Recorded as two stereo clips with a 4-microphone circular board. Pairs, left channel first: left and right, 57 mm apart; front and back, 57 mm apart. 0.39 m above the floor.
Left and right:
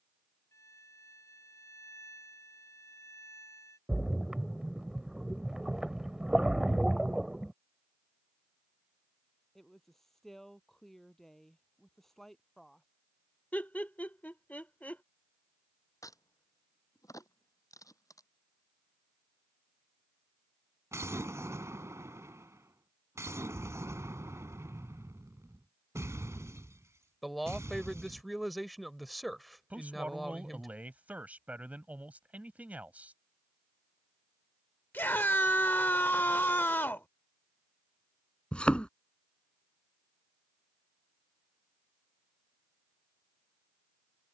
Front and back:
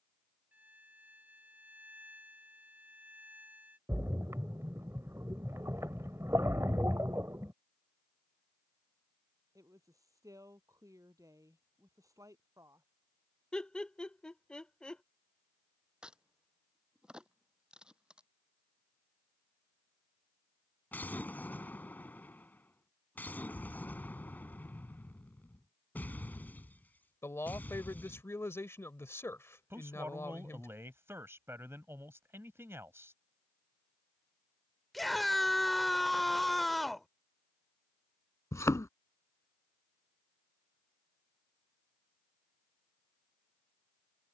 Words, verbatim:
It was a still, clear day with a slight frost. The law favored this realization of the surf, in not allowing him to allay thirst better than almost anything else. Go!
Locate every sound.
0.5 s a violin: 120° left
3.9 s a splash: 170° right
9.6 s a woman speaking: 175° left
13.5 s laughter: 60° left
16.0 s a crack: 105° left
20.9 s an explosion: 55° right
27.2 s a man speaking: straight ahead
29.7 s a man speaking: 150° right
34.9 s a scream: 90° left
38.5 s a thud: 20° left